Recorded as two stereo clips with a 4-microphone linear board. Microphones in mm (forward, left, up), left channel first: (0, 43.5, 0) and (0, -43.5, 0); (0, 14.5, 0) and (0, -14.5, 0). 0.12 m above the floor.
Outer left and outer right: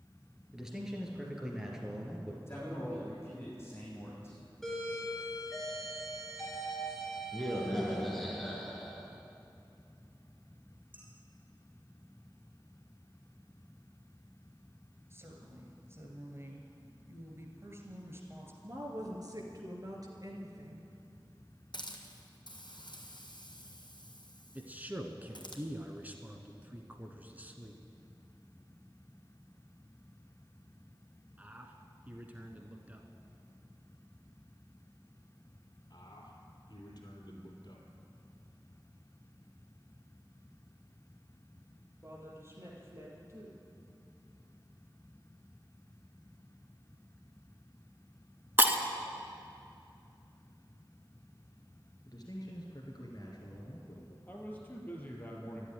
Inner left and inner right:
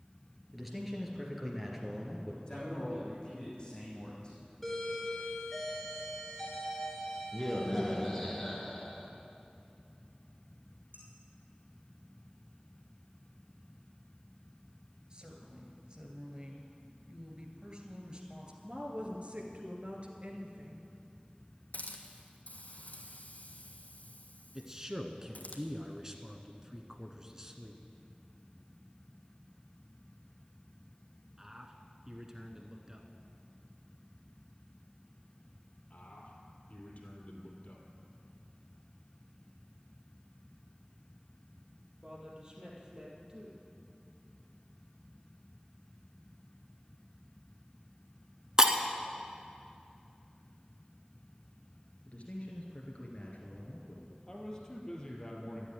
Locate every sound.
0.5 s a man speaking: 5° right (ahead or behind), 2.5 m
2.5 s a man speaking: 30° left (ahead or behind), 5 m
4.6 s a doorbell: 5° left (ahead or behind), 2.5 m
10.9 s dishes clattering: 80° right, 5 m
15.1 s a woman speaking: 30° right (ahead or behind), 2.5 m
18.6 s a woman speaking: 45° right (ahead or behind), 2 m
21.7 s a hiss: 60° left (ahead or behind), 1.4 m
24.6 s a man speaking: 20° right (ahead or behind), 1.1 m
31.4 s a man speaking: 20° right (ahead or behind), 1.1 m
35.9 s a man speaking: 55° left (ahead or behind), 3 m
42.0 s a woman speaking: 30° right (ahead or behind), 3.5 m
48.6 s breaking glass: 25° right (ahead or behind), 0.9 m
52.0 s a man speaking: 50° left (ahead or behind), 1.9 m
54.3 s a man speaking: 20° left (ahead or behind), 2.5 m